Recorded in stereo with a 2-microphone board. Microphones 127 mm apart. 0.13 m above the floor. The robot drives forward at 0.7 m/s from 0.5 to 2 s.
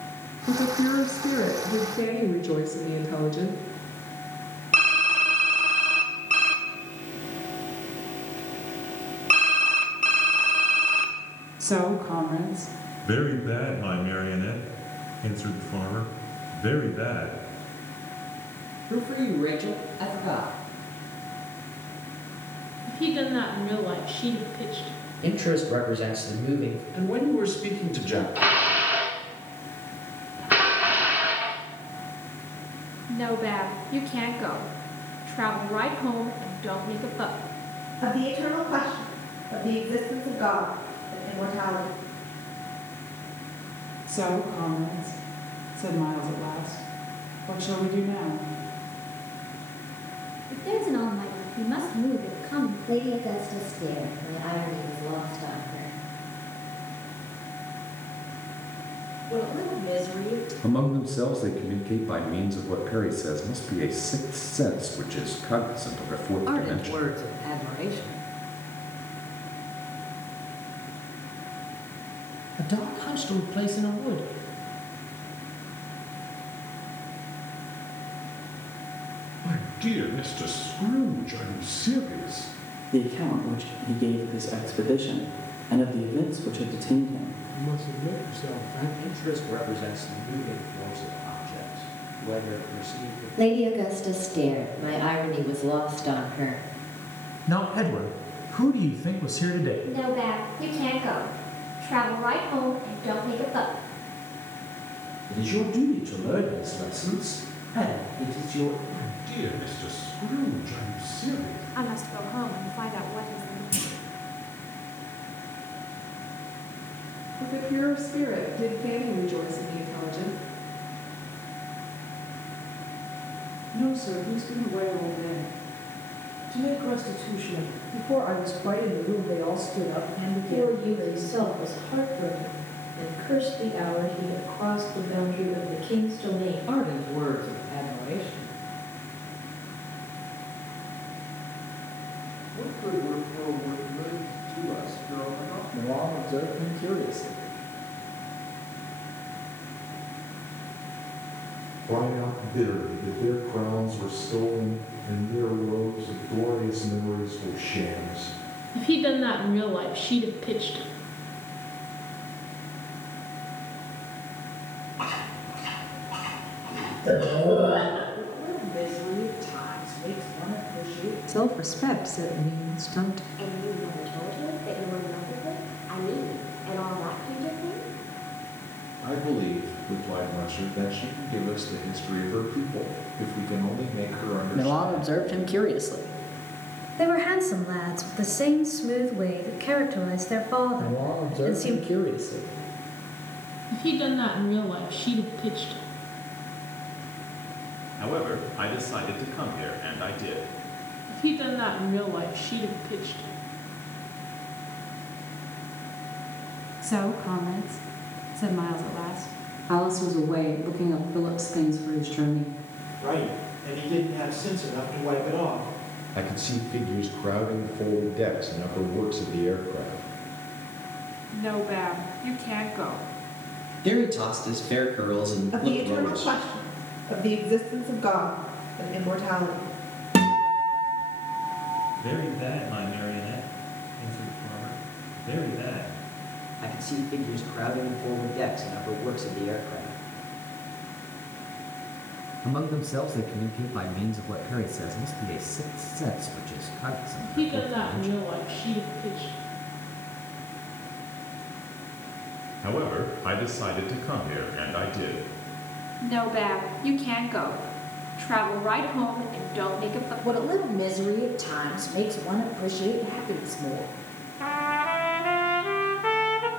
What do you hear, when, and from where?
0.5 s a woman speaking: 35° left (ahead or behind), 1.2 m; by 3.6 s 30° left (ahead or behind), 1.4 m
4.7 s typing on a keyboard: 75° right (ahead or behind), 0.8 m
11.6 s a woman speaking: 30° right (ahead or behind), 1.4 m
13.1 s a man speaking: 20° left (ahead or behind), 1.6 m
18.9 s a man speaking: 40° right (ahead or behind), 2.5 m
22.9 s a woman speaking: 10° right (ahead or behind), 2.0 m
25.2 s a man speaking: 50° right (ahead or behind), 2 m
26.9 s a man speaking: 15° left (ahead or behind), 2.5 m
28.4 s dishes clattering: 15° right (ahead or behind), 0.8 m
33.1 s a woman speaking: 15° right (ahead or behind), 1.5 m
38.0 s a woman speaking: 60° right (ahead or behind), 4 m
44.1 s a woman speaking: 15° right (ahead or behind), 3.5 m
50.5 s a woman speaking: 10° right (ahead or behind), 2.5 m
52.9 s a woman speaking: 30° right (ahead or behind), 3 m
59.3 s a woman speaking: 30° left (ahead or behind), 2 m
60.6 s a man speaking: centre (ahead or behind), 1.3 m
66.5 s a man speaking: 30° right (ahead or behind), 1.2 m
72.6 s a man speaking: 40° left (ahead or behind), 1.3 m
79.4 s a man speaking: 10° right (ahead or behind), 1.7 m
82.9 s a man speaking: 20° right (ahead or behind), 3 m
87.5 s a man speaking: 35° left (ahead or behind), 1.4 m
89.0 s a man speaking: 50° right (ahead or behind), 3 m
93.4 s a woman speaking: 55° right (ahead or behind), 2 m
97.5 s a man speaking: 25° left (ahead or behind), 1.3 m
99.8 s a woman speaking: 75° right (ahead or behind), 5 m
105.3 s a man speaking: 10° right (ahead or behind), 2.5 m
108.9 s a man speaking: 35° right (ahead or behind), 1.5 m
111.8 s a woman speaking: 20° left (ahead or behind), 1.1 m
113.7 s a clunk: 50° right (ahead or behind), 1.9 m
117.4 s a woman speaking: 60° right (ahead or behind), 4.5 m
123.7 s a woman speaking: 25° left (ahead or behind), 1.9 m
126.5 s a woman speaking: 55° right (ahead or behind), 5 m
127.9 s a woman speaking: 40° right (ahead or behind), 2.5 m
130.5 s a woman speaking: 75° right (ahead or behind), 4 m
136.7 s a man speaking: 10° right (ahead or behind), 2.5 m
142.5 s a man speaking: 30° left (ahead or behind), 1.9 m
145.7 s a man speaking: 25° right (ahead or behind), 3.5 m
151.9 s a man speaking: 70° right (ahead or behind), 5 m
158.8 s a woman speaking: 10° left (ahead or behind), 1.5 m
165.0 s chewing: 70° right (ahead or behind), 3 m
168.1 s a woman speaking: 45° right (ahead or behind), 3 m
171.3 s a woman speaking: 25° left (ahead or behind), 1.2 m
173.4 s a woman speaking: 10° left (ahead or behind), 1.6 m
179.0 s a man speaking: 40° right (ahead or behind), 2.5 m
184.5 s a man speaking: centre (ahead or behind), 1.1 m
187.0 s a woman speaking: 25° right (ahead or behind), 1.2 m
190.8 s a man speaking: 45° left (ahead or behind), 2 m
193.7 s a woman speaking: 40° left (ahead or behind), 1.5 m
198.0 s a man speaking: 20° right (ahead or behind), 1.7 m
201.1 s a woman speaking: 30° right (ahead or behind), 1.1 m
206.8 s a woman speaking: 5° right (ahead or behind), 1.2 m
209.7 s a woman speaking: 20° right (ahead or behind), 1.3 m
213.0 s a man speaking: 70° right (ahead or behind), 4 m
216.2 s a man speaking: 45° right (ahead or behind), 2 m
221.3 s a woman speaking: 20° right (ahead or behind), 1.2 m
223.8 s a man speaking: 45° right (ahead or behind), 2 m
225.5 s a woman speaking: 50° right (ahead or behind), 2.5 m
230.2 s a guitar: 60° right (ahead or behind), 1.8 m
232.0 s a man speaking: 20° left (ahead or behind), 1.6 m
236.6 s a man speaking: 5° left (ahead or behind), 1.8 m
242.4 s a man speaking: 10° right (ahead or behind), 1.5 m
247.2 s a woman speaking: 40° right (ahead or behind), 3 m
252.6 s a man speaking: 25° right (ahead or behind), 1.5 m
256.0 s a woman speaking: 10° left (ahead or behind), 1.6 m
260.2 s a woman speaking: 30° right (ahead or behind), 2.0 m
264.4 s a trumpet: 15° right (ahead or behind), 0.9 m